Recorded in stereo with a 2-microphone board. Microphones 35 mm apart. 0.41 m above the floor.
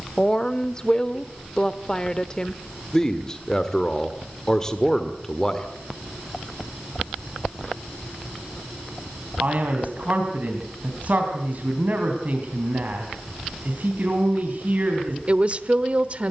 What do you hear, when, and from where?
0.2 s a woman speaking: 20° left (ahead or behind), 0.9 m
2.9 s a man speaking: 20° left (ahead or behind), 1.5 m
9.4 s a man speaking: 50° right (ahead or behind), 3 m
15.3 s a woman speaking: 35° right (ahead or behind), 1.0 m